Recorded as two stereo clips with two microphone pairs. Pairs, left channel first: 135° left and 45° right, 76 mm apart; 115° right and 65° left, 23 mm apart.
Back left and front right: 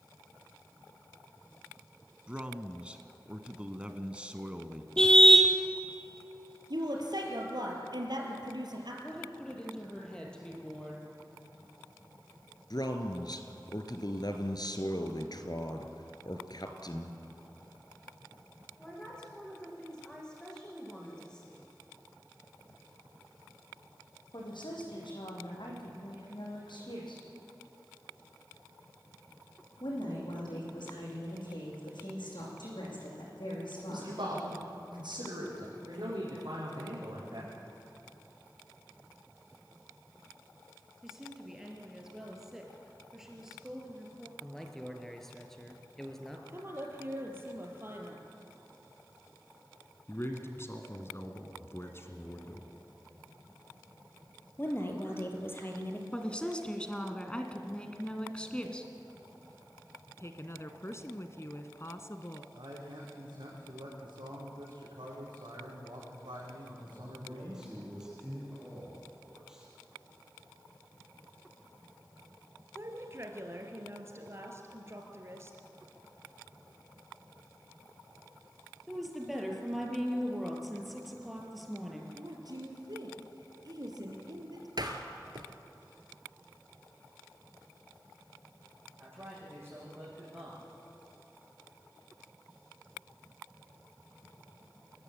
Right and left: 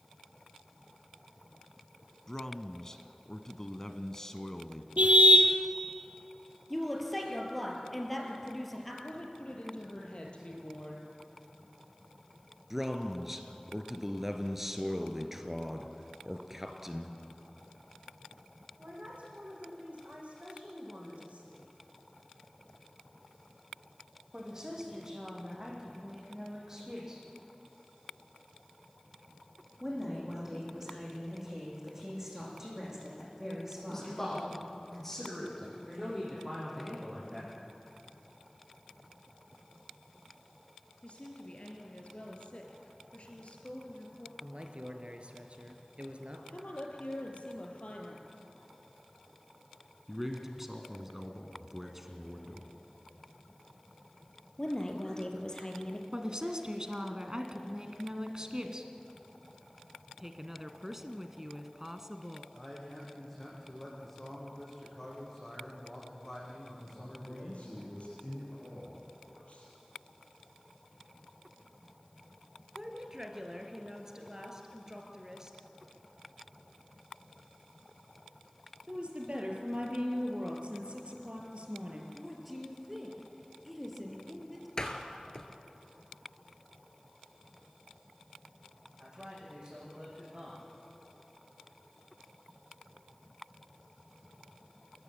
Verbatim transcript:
Drums, or to the leavened soil they You will excite your blood, and that will produce an apple. Put it into her head to be born. Drums, or to the leavened soil they trod, or captain. Why, that's one of the things I especially wanted to see. For the sisters on there, I could make no excuse. One night, while David was hiding in the cave, the king stopped to rest at that very spot. Mister Bob, consider it. There's no need to climb up the hill like that. She seemed to be angry as well as sick, for she was scolding her foot. Unlike the ordinary stretcher, it was not. Come on up here and see my finer. He raised himself on his elbow and glanced from the window. One night, while David was hiding in a... For the sisters, however, I could make no excuse. Take another person with you if possible. I can't consent to let the song of this Chicago siren walk by me on the summer breeze. She was in all, of course. Quite regular, he announced at last, and dropped the wrist. Who is the better for my being in the world since six o'clock this morning? What do you think? It is an infant. I tried to do so, but could not.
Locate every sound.
2.3 s a man speaking: 95° right, 1.1 m
5.0 s a car horn: 55° left, 2 m
6.7 s a woman speaking: 25° right, 4 m
9.0 s a woman speaking: 145° right, 4 m
12.7 s a man speaking: 145° left, 2 m
18.8 s a woman speaking: 55° left, 7.5 m
24.3 s a woman speaking: 135° left, 6.5 m
29.8 s a woman speaking: 145° left, 10 m
33.9 s a man speaking: 30° right, 8 m
35.8 s a man speaking: 10° right, 8 m
41.0 s a woman speaking: 125° right, 3.5 m
44.4 s a man speaking: 50° left, 2.5 m
46.5 s a woman speaking: 100° right, 3.5 m
50.1 s a man speaking: 140° left, 1.9 m
54.6 s a woman speaking: 165° right, 3.5 m
56.1 s a woman speaking: 70° left, 1.9 m
60.2 s a woman speaking: 135° left, 1.3 m
62.5 s a man speaking: 30° right, 9 m
66.9 s a man speaking: 125° right, 5.5 m
72.8 s a woman speaking: 10° left, 3 m
78.9 s a woman speaking: 45° left, 3.5 m
82.2 s a woman speaking: 15° right, 4 m
84.8 s a door slam: 55° right, 2.0 m
89.0 s a man speaking: 20° left, 8.5 m